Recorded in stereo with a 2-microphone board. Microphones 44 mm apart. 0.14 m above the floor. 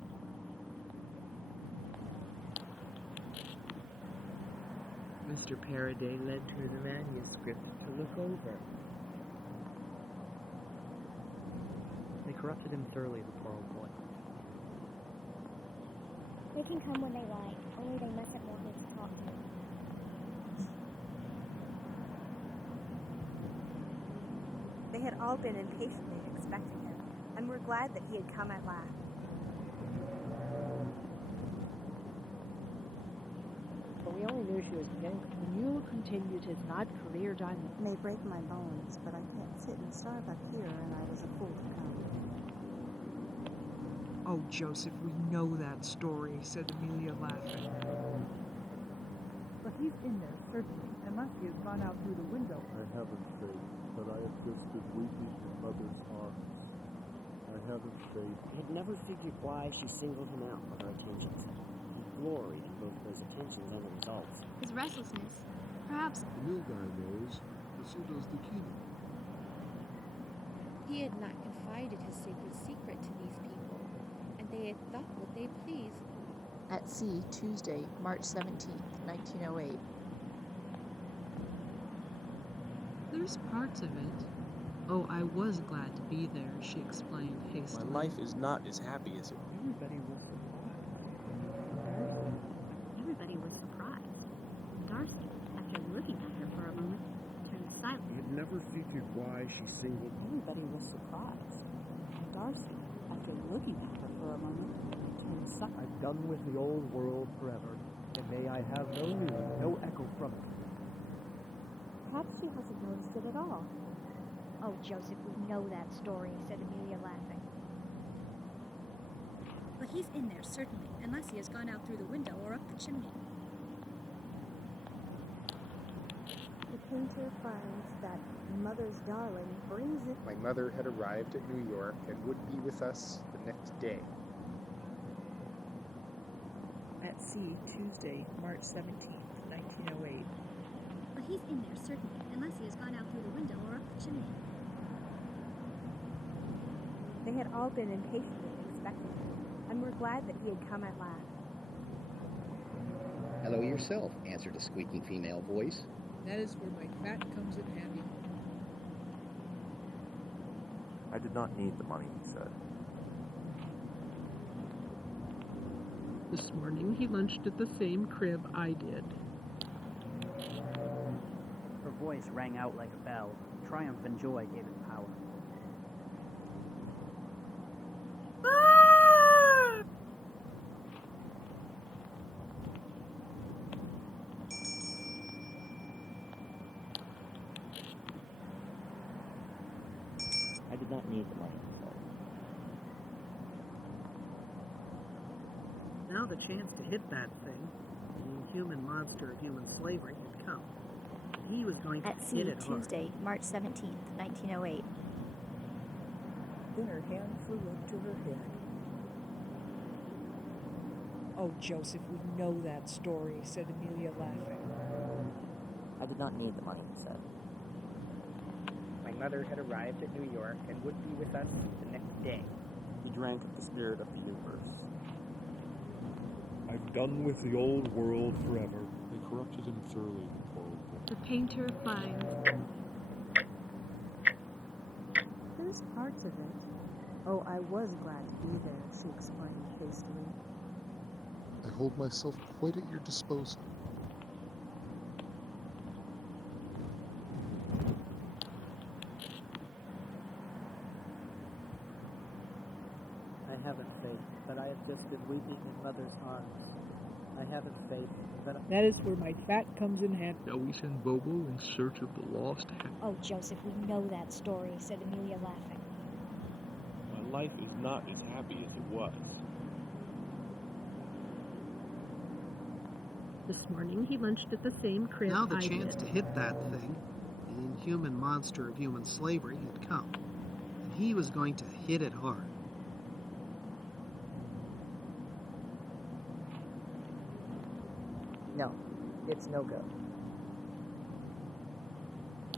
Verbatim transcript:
Mister Paraday lent her the manuscript to look over. They corrupted him thoroughly, the poor old boy. They can come when they like, only they mustn't want me to talk to them. They had all been impatiently expecting him, and were glad that he had come at last. But we only knew she was young. When you'll continue his mad career down the... It may break my bones, but I can't sit and starve up here, and I was a fool to come. Oh, Joseph, we know that story, said Amelia, laughing. But he's in there, certainly, unless he has gone out through the window. I haven't, Faith, but I have just been weeping in Mother's arms. I haven't, Faith. I had never figured why she singled him out for her attentions. He gloried in both those attentions and the results. His restlessness, perhaps. The new guy knows, but so does the kingdom. He had not confided his sacred secret to these people. They had thought what they pleased. At sea, Tuesday, March seventeenth, nineteen oh eight. There's parts of it. Oh, I was glad to be there, she explained hastily. My life is not as happy as it was. Everybody was surprised. Everybody was surprised. Darcy, after looking at her for a moment, turned silent. He had never figured why she singled. Everybody was surprised. Darcy, after looking at her for a moment, turned silent. I've done with the old world forever, and may I have no new, no echo from it. Perhaps she hasn't noticed it at all. Oh, Joseph, we know that story, said Amelia, laughing. But he's in there, certainly, unless he has gone out through the window or up the chimney. The painter finds that Mother's darling brings it. My mother had arrived at New York and would be with us the next day. At sea, Tuesday, March seventeenth, nineteen oh eight. But he's in there, certainly, unless he has gone out through the window or up the chimney. They had all been impatiently expecting him, and were glad that he had come at last. Hello yourself, answered a squeaking female voice. That is where my fat comes in handy. I did not need the money, he said. This morning he lunched at the same crib I did. Her voice rang out like a bell. Triumph and joy gave it power. Ah! I did not need the money. Now the chance to hit that thing, the inhuman monster of human slavery, had come. He was going to At sea, hit it Tuesday, hard. March seventeenth, nineteen oh eight. Then her hand flew up to her head. Oh, Joseph, we know that story, said Amelia, laughing. I did not need the money, he said. My mother had arrived at New York and would be with us the next day. He drank of the spirit of the universe. I've done with the old world forever. They corrupted him thoroughly, the poor old boy. The painter finds. There's parts of it. Oh, I was glad to be there, she explained hastily. I hold myself quite at your disposal. I haven't faith, but I have just been weeping in Mother's arms. I haven't faith, but I... That is where my fat comes in handy. Shall we send Bobo in search of the lost hat? Oh, Joseph, we know that story, said Amelia, laughing. My life is not as happy as it was. This morning he lunched at the same crib Now the I chance did. to hit that thing, the inhuman monster of human slavery, had come. And he was going to hit it hard. No, it's no go.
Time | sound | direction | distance
5.3 | a woman speaking | 25° right (ahead or behind) | ?
12.3 | a man speaking | 30° left (ahead or behind) | ?
16.6 | a woman speaking | 35° left (ahead or behind) | ?
20.6 | a snare drum | 70° right (ahead or behind) | ?
24.9 | a woman speaking | 65° right (ahead or behind) | ?
34.0 | a man speaking | 25° right (ahead or behind) | ?
35.4 | a woman speaking | 25° left (ahead or behind) | ?
37.8 | a woman speaking | 70° right (ahead or behind) | ?
44.2 | a woman speaking | 15° left (ahead or behind) | ?
49.6 | a woman speaking | 45° left (ahead or behind) | ?
52.7 | a man speaking | 70° right (ahead or behind) | ?
58.5 | a man speaking | 50° right (ahead or behind) | ?
64.6 | a woman speaking | 15° right (ahead or behind) | ?
66.3 | a man speaking | 10° left (ahead or behind) | ?
70.9 | a woman speaking | 5° right (ahead or behind) | ?
76.7 | a woman speaking | 10° right (ahead or behind) | ?
83.1 | a woman speaking | 15° right (ahead or behind) | ?
87.7 | a man speaking | 10° right (ahead or behind) | ?
89.5 | a woman speaking | 40° left (ahead or behind) | ?
93.0 | a woman speaking | 35° left (ahead or behind) | ?
98.1 | a man speaking | 50° right (ahead or behind) | ?
100.2 | a woman speaking | 50° left (ahead or behind) | ?
105.8 | a man speaking | 85° left | ?
112.0 | a woman speaking | 60° right (ahead or behind) | ?
114.6 | a woman speaking | 15° right (ahead or behind) | ?
119.8 | a woman speaking | centre (ahead or behind) | ?
126.7 | a woman speaking | 80° right | ?
130.2 | a man speaking | 10° left (ahead or behind) | ?
137.0 | a woman speaking | 60° right (ahead or behind) | ?
141.2 | a woman speaking | 10° left (ahead or behind) | ?
147.3 | a woman speaking | 55° left (ahead or behind) | ?
153.4 | a man speaking | 20° right (ahead or behind) | ?
156.2 | a woman speaking | 10° right (ahead or behind) | ?
161.1 | a man speaking | 55° left (ahead or behind) | ?
166.3 | a woman speaking | 25° left (ahead or behind) | ?
171.8 | a man speaking | 15° left (ahead or behind) | ?
178.4 | a scream | 35° left (ahead or behind) | ?
184.5 | a bell | 5° left (ahead or behind) | ?
190.7 | a man speaking | 35° right (ahead or behind) | ?
196.1 | a man speaking | 40° left (ahead or behind) | ?
202.0 | a woman speaking | centre (ahead or behind) | ?
206.8 | a woman speaking | 55° left (ahead or behind) | ?
211.4 | a woman speaking | centre (ahead or behind) | ?
216.0 | a man speaking | 55° left (ahead or behind) | ?
219.0 | a man speaking | 40° right (ahead or behind) | ?
223.0 | a man speaking | 70° right (ahead or behind) | ?
226.7 | a man speaking | 55° left (ahead or behind) | ?
229.1 | a man speaking | 10° right (ahead or behind) | ?
231.1 | a woman speaking | 25° left (ahead or behind) | ?
232.4 | ticking | 35° right (ahead or behind) | ?
235.6 | a woman speaking | 65° right (ahead or behind) | ?
241.6 | a man speaking | 5° right (ahead or behind) | ?
253.5 | a man speaking | 60° left (ahead or behind) | ?
258.7 | a woman speaking | 40° right (ahead or behind) | ?
260.5 | a man speaking | 30° left (ahead or behind) | ?
263.0 | a woman speaking | 10° right (ahead or behind) | ?
267.1 | a man speaking | 35° right (ahead or behind) | ?
273.5 | a woman speaking | 35° right (ahead or behind) | ?
275.3 | a man speaking | 20° right (ahead or behind) | ?
288.5 | a man speaking | 70° right (ahead or behind) | ?